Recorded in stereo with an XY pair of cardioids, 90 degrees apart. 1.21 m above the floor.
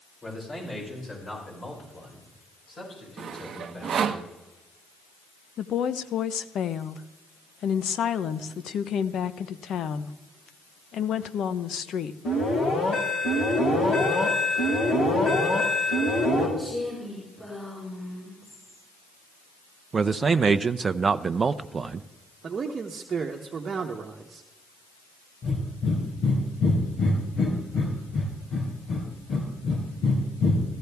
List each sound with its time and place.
0.2 s a man speaking: 25° left, 6 m; by 4.2 s 45° left, 9 m
3.2 s sawing: 65° right, 0.7 m
5.6 s a woman speaking: 65° left, 0.8 m
12.2 s an alarm: 60° left, 5 m
16.6 s a woman speaking: 20° left, 5.5 m
19.9 s a man speaking: 45° right, 0.5 m
22.4 s a man speaking: 50° right, 1.0 m
25.4 s breathing: 60° left, 3.5 m